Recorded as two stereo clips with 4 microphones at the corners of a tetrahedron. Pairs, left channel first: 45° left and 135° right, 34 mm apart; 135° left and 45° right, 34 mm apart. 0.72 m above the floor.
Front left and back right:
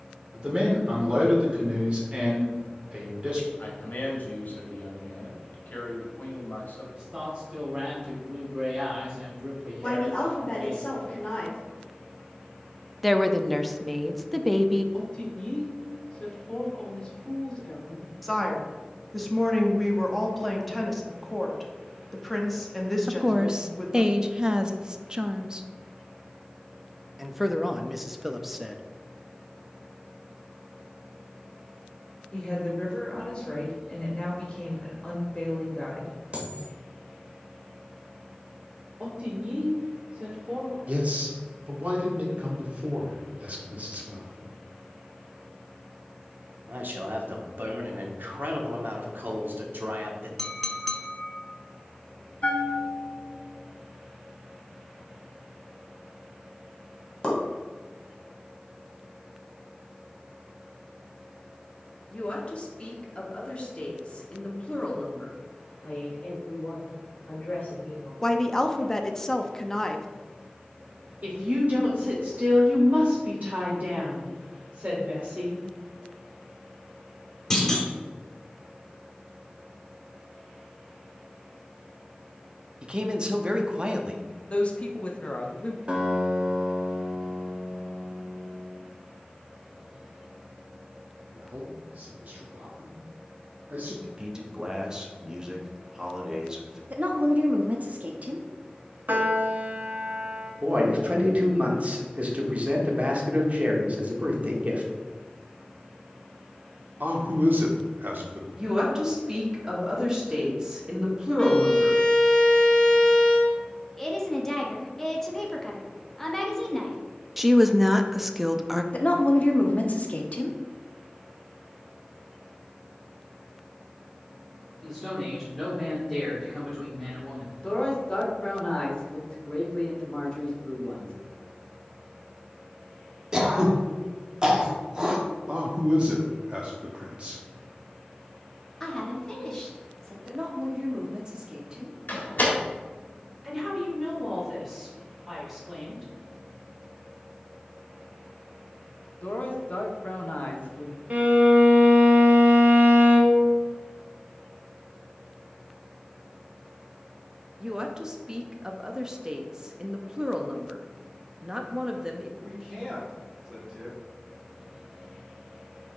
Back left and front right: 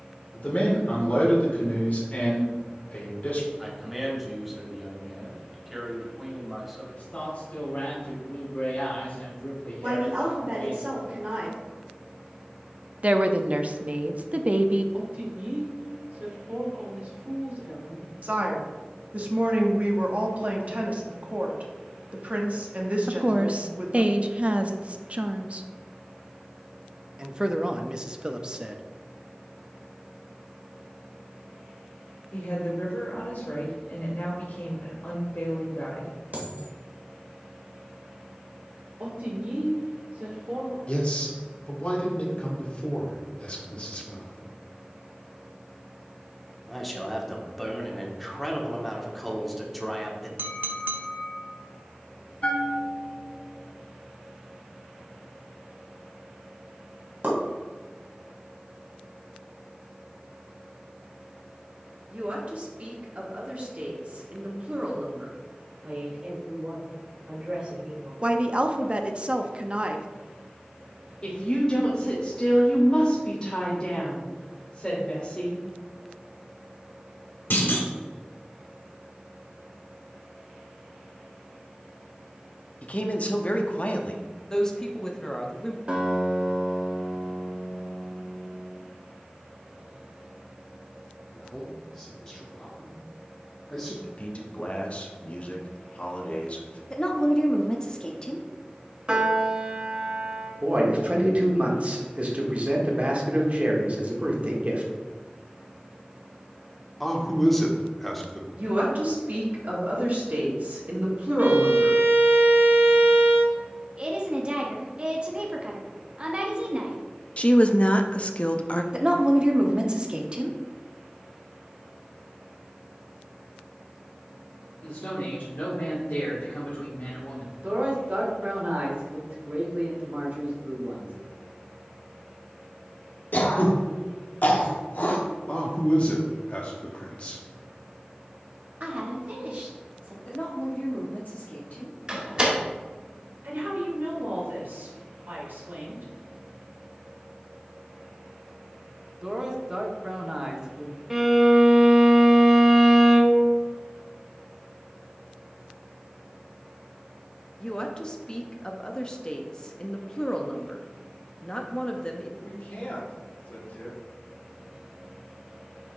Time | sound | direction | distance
0.3 | a man speaking | 170° left | 2.5 m
3.6 | a man speaking | 40° left | 1.8 m
6.9 | a man speaking | 175° left | 2.5 m
9.8 | a woman speaking | 20° right | 2.0 m
13.0 | a woman speaking | 45° right | 0.6 m
14.9 | a woman speaking | 20° right | 2.0 m
18.2 | a woman speaking | 45° right | 1.1 m
23.1 | a woman speaking | 75° right | 0.6 m
27.2 | a man speaking | 60° right | 0.6 m
32.3 | a woman speaking | 115° left | 1.7 m
36.3 | a dropped coin | 85° right | 1.4 m
39.0 | a woman speaking | 70° right | 1.5 m
40.9 | a man speaking | 175° right | 1.7 m
46.7 | a man speaking | 135° right | 1.3 m
50.4 | a clink | 35° right | 0.7 m
52.4 | a bell | 85° left | 1.2 m
57.2 | a pop | 20° right | 2.5 m
62.1 | a woman speaking | 5° right | 1.7 m
65.8 | a woman speaking | 5° left | 2.5 m
68.2 | a woman speaking | 25° right | 0.7 m
71.2 | a woman speaking | 160° right | 3 m
77.5 | a clunk | 120° left | 1.7 m
82.8 | a man speaking | 170° left | 0.8 m
84.5 | a man speaking | 70° left | 0.9 m
85.9 | a guitar | 85° right | 1.4 m
91.3 | a man speaking | 155° right | 1.0 m
94.2 | a man speaking | 165° left | 1.2 m
96.9 | a woman speaking | 160° right | 0.7 m
99.1 | a piano | 110° right | 1.0 m
100.6 | a man speaking | 90° right | 1.4 m
107.0 | a man speaking | 140° right | 1.4 m
108.6 | a woman speaking | 65° right | 1.9 m
111.4 | a violin | 25° right | 0.8 m
114.0 | a woman speaking | 30° right | 1.0 m
117.4 | a woman speaking | 145° left | 0.5 m
118.9 | a woman speaking | 10° left | 0.9 m
124.8 | a man speaking | 135° left | 2.5 m
127.6 | a man speaking | 20° right | 2 m
133.3 | throat clearing | 160° left | 1.1 m
135.5 | a man speaking | 175° left | 0.9 m
138.8 | a woman speaking | 30° right | 1.7 m
140.2 | a woman speaking | 160° left | 1.2 m
142.1 | a door slam | 15° left | 1.8 m
143.4 | a woman speaking | 45° right | 2.5 m
149.2 | a man speaking | 20° left | 1.1 m
151.1 | a violin | 120° right | 0.9 m
157.6 | a woman speaking | 175° left | 0.6 m
162.4 | a man speaking | 160° left | 1.5 m